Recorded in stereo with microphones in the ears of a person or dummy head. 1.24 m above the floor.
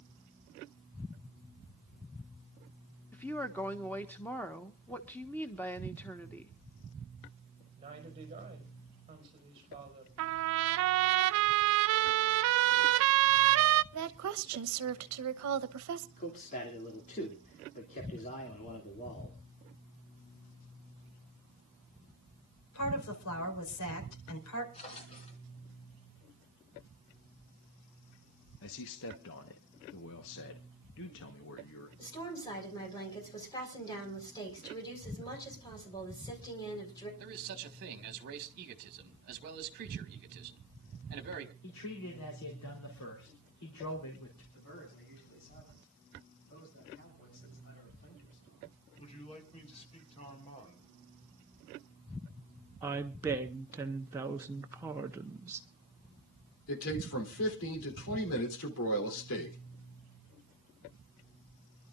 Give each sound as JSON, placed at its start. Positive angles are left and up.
{"t": 3.1, "sound": "a woman speaking", "side_deg": 5, "distance_m": 1.3}
{"t": 7.8, "sound": "a woman speaking", "side_deg": -25, "distance_m": 5.0}
{"t": 10.2, "sound": "a trumpet", "side_deg": -65, "distance_m": 0.6}
{"t": 13.9, "sound": "a woman speaking", "side_deg": -85, "distance_m": 1.0}
{"t": 16.2, "sound": "a man speaking", "side_deg": 40, "distance_m": 2.5}
{"t": 22.8, "sound": "a woman speaking", "side_deg": 85, "distance_m": 4.5}
{"t": 24.8, "sound": "a drawer", "side_deg": 30, "distance_m": 3.5}
{"t": 28.6, "sound": "a man speaking", "side_deg": 65, "distance_m": 1.2}
{"t": 32.0, "sound": "a woman speaking", "side_deg": 20, "distance_m": 5.0}
{"t": 37.2, "sound": "a man speaking", "side_deg": -50, "distance_m": 2.0}
{"t": 41.6, "sound": "a man speaking", "side_deg": 80, "distance_m": 3.5}
{"t": 44.5, "sound": "a man speaking", "side_deg": 60, "distance_m": 7.0}
{"t": 49.0, "sound": "a man speaking", "side_deg": 35, "distance_m": 4.0}
{"t": 52.8, "sound": "a woman speaking", "side_deg": -15, "distance_m": 0.8}
{"t": 56.7, "sound": "a man speaking", "side_deg": 70, "distance_m": 3.5}